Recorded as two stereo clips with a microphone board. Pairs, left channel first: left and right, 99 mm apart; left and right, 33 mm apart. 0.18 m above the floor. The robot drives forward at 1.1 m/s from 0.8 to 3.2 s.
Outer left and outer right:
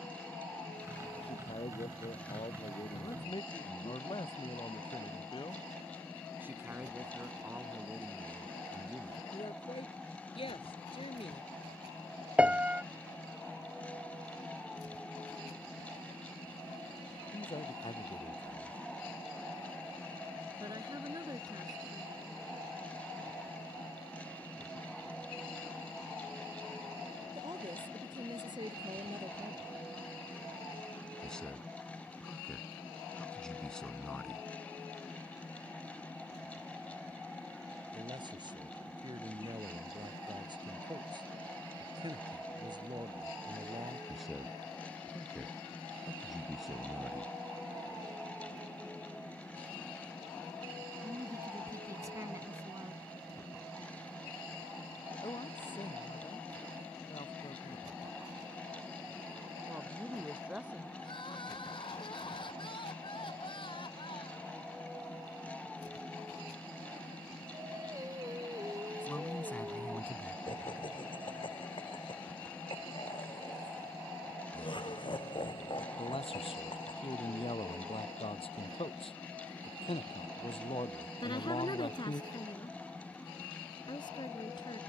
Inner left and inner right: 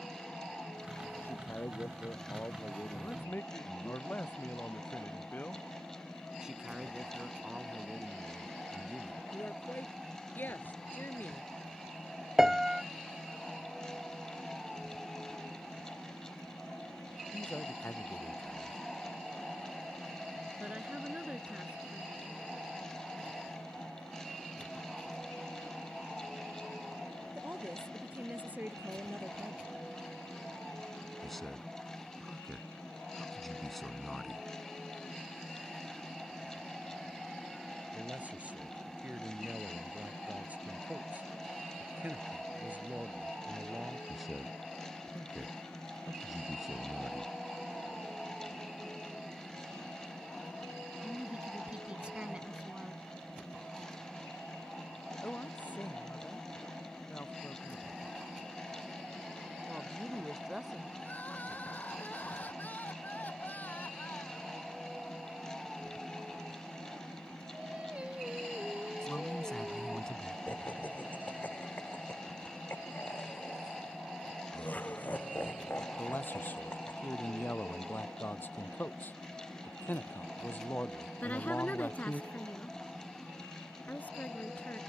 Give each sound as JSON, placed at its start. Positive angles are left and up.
{"t": 1.2, "sound": "a man speaking", "side_deg": 80}
{"t": 2.9, "sound": "a man speaking", "side_deg": 50}
{"t": 6.4, "sound": "a man speaking", "side_deg": -20}
{"t": 9.3, "sound": "a woman speaking", "side_deg": 65}
{"t": 12.4, "sound": "a piano", "side_deg": -15}
{"t": 17.3, "sound": "a man speaking", "side_deg": 60}
{"t": 20.6, "sound": "a woman speaking", "side_deg": -40}
{"t": 27.4, "sound": "a woman speaking", "side_deg": -50}
{"t": 31.2, "sound": "a man speaking", "side_deg": 10}
{"t": 37.9, "sound": "a man speaking", "side_deg": -50}
{"t": 44.1, "sound": "a man speaking", "side_deg": 0}
{"t": 51.0, "sound": "a woman speaking", "side_deg": -35}
{"t": 55.2, "sound": "a woman speaking", "side_deg": 55}
{"t": 59.7, "sound": "a woman speaking", "side_deg": -10}
{"t": 61.0, "sound": "crying", "side_deg": 55}
{"t": 67.5, "sound": "singing", "side_deg": -35}
{"t": 69.0, "sound": "a man speaking", "side_deg": 20}
{"t": 70.5, "sound": "laughter", "side_deg": 55}
{"t": 76.0, "sound": "a man speaking", "side_deg": 65}
{"t": 81.2, "sound": "a woman speaking", "side_deg": 50}
{"t": 83.9, "sound": "a woman speaking", "side_deg": 50}